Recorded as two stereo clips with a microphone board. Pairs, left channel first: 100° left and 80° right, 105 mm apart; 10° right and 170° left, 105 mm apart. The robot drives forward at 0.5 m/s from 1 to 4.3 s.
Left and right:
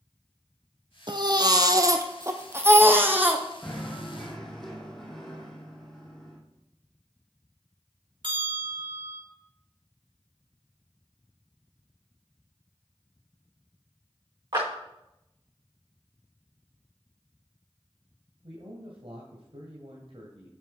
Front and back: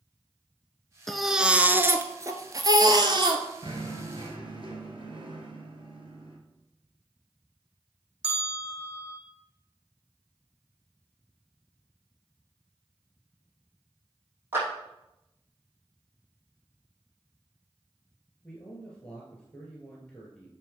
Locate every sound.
1.1 s a baby crying: 95° right, 0.8 m; by 3.4 s 150° right, 1.5 m
3.6 s knocking: 170° right, 2 m
8.2 s a bell: 115° right, 5.5 m
14.5 s a clap: 120° right, 5.5 m
18.4 s a man speaking: 90° right, 2.5 m